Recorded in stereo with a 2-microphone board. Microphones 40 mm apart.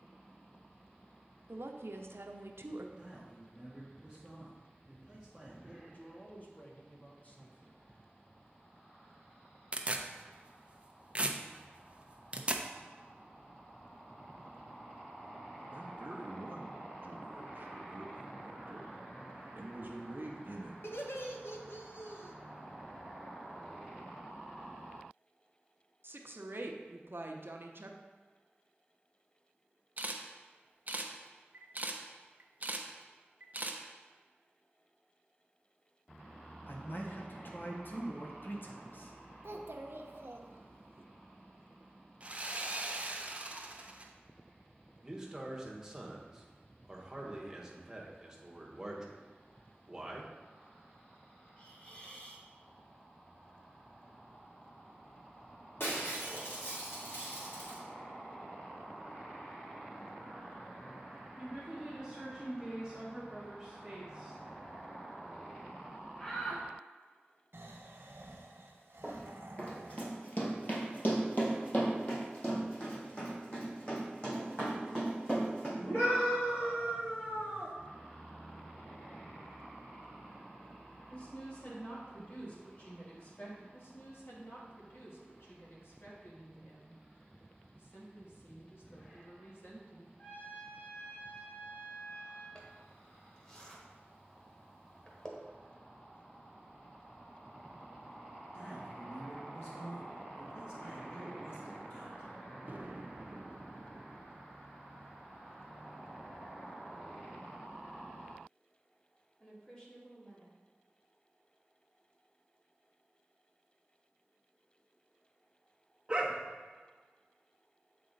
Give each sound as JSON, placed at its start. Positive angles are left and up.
{"t": 1.5, "sound": "a woman speaking", "side_deg": -80, "distance_m": 0.7}
{"t": 3.0, "sound": "a man speaking", "side_deg": 15, "distance_m": 1.1}
{"t": 5.8, "sound": "a man speaking", "side_deg": 40, "distance_m": 1.1}
{"t": 9.7, "sound": "tearing paper", "side_deg": -30, "distance_m": 0.5}
{"t": 15.7, "sound": "a man speaking", "side_deg": -45, "distance_m": 0.7}
{"t": 20.8, "sound": "laughter", "side_deg": 75, "distance_m": 1.0}
{"t": 26.0, "sound": "a woman speaking", "side_deg": -65, "distance_m": 0.7}
{"t": 30.0, "sound": "a camera shutter", "side_deg": -40, "distance_m": 0.6}
{"t": 36.7, "sound": "a man speaking", "side_deg": 55, "distance_m": 1.0}
{"t": 39.4, "sound": "a child speaking", "side_deg": -70, "distance_m": 0.7}
{"t": 42.2, "sound": "sawing", "side_deg": -30, "distance_m": 0.7}
{"t": 45.0, "sound": "a man speaking", "side_deg": -15, "distance_m": 1.1}
{"t": 51.6, "sound": "a hiss", "side_deg": 30, "distance_m": 1.7}
{"t": 55.8, "sound": "breaking glass", "side_deg": 70, "distance_m": 1.6}
{"t": 61.4, "sound": "a woman speaking", "side_deg": 5, "distance_m": 1.2}
{"t": 66.2, "sound": "a shout", "side_deg": 20, "distance_m": 0.7}
{"t": 67.5, "sound": "snoring", "side_deg": -80, "distance_m": 1.1}
{"t": 69.0, "sound": "running footsteps", "side_deg": 30, "distance_m": 1.9}
{"t": 75.8, "sound": "a scream", "side_deg": 85, "distance_m": 3.0}
{"t": 81.1, "sound": "a woman speaking", "side_deg": 45, "distance_m": 2.5}
{"t": 83.7, "sound": "a woman speaking", "side_deg": 70, "distance_m": 1.8}
{"t": 90.2, "sound": "a trumpet", "side_deg": 50, "distance_m": 1.9}
{"t": 92.5, "sound": "a zipper", "side_deg": 20, "distance_m": 1.2}
{"t": 98.5, "sound": "a man speaking", "side_deg": 85, "distance_m": 2.5}
{"t": 102.7, "sound": "an explosion", "side_deg": -45, "distance_m": 0.6}
{"t": 109.4, "sound": "a woman speaking", "side_deg": 25, "distance_m": 1.7}
{"t": 116.1, "sound": "a dog barking", "side_deg": -20, "distance_m": 0.8}